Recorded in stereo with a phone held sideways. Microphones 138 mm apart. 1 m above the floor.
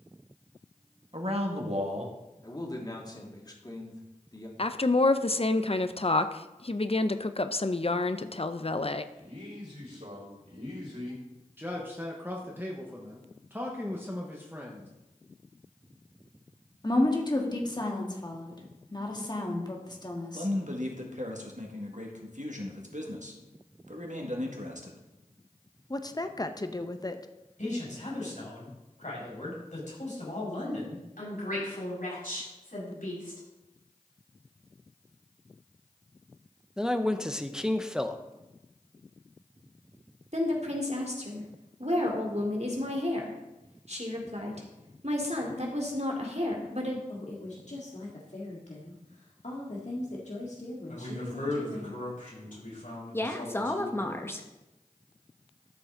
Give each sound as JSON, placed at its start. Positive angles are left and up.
{"t": 1.1, "sound": "a man speaking", "side_deg": -45, "distance_m": 1.4}
{"t": 2.4, "sound": "a man speaking", "side_deg": 30, "distance_m": 1.8}
{"t": 4.6, "sound": "a woman speaking", "side_deg": 45, "distance_m": 0.6}
{"t": 9.1, "sound": "a man speaking", "side_deg": -55, "distance_m": 4.0}
{"t": 11.6, "sound": "a man speaking", "side_deg": -15, "distance_m": 1.1}
{"t": 16.8, "sound": "a woman speaking", "side_deg": 30, "distance_m": 1.7}
{"t": 20.3, "sound": "a man speaking", "side_deg": -60, "distance_m": 1.8}
{"t": 25.9, "sound": "a woman speaking", "side_deg": 30, "distance_m": 0.7}
{"t": 27.6, "sound": "a man speaking", "side_deg": 60, "distance_m": 5.0}
{"t": 31.2, "sound": "a woman speaking", "side_deg": 85, "distance_m": 6.0}
{"t": 36.8, "sound": "a man speaking", "side_deg": -5, "distance_m": 0.7}
{"t": 40.3, "sound": "a woman speaking", "side_deg": -50, "distance_m": 2.0}
{"t": 47.1, "sound": "a woman speaking", "side_deg": 55, "distance_m": 1.8}
{"t": 50.9, "sound": "a man speaking", "side_deg": 75, "distance_m": 5.5}
{"t": 53.1, "sound": "a woman speaking", "side_deg": 15, "distance_m": 1.2}